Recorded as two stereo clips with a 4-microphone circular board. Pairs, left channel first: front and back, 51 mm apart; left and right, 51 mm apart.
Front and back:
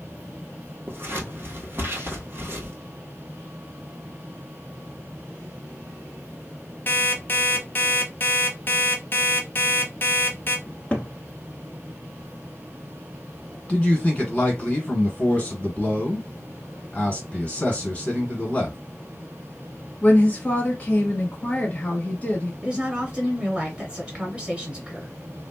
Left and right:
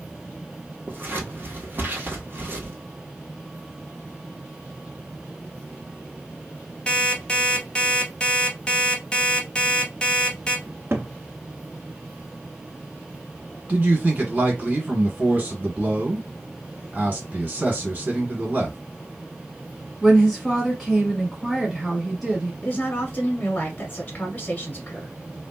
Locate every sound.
0.9 s scissors: 135° right, 1.1 m
6.9 s an alarm clock: 25° left, 1.0 m
10.7 s a cupboard door: 65° right, 0.8 m
13.7 s a man speaking: 55° right, 1.6 m
20.0 s a woman speaking: 5° right, 1.3 m
22.6 s a woman speaking: 125° left, 1.1 m